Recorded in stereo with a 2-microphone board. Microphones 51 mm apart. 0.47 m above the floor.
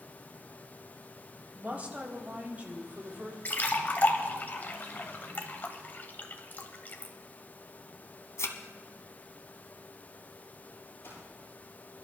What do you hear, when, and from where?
1.6 s a woman speaking: 30° right (ahead or behind), 3 m
3.5 s a splash: 35° left (ahead or behind), 1.2 m
8.4 s a thud: 65° left (ahead or behind), 1.2 m
11.0 s an alarm clock: 45° left (ahead or behind), 7.5 m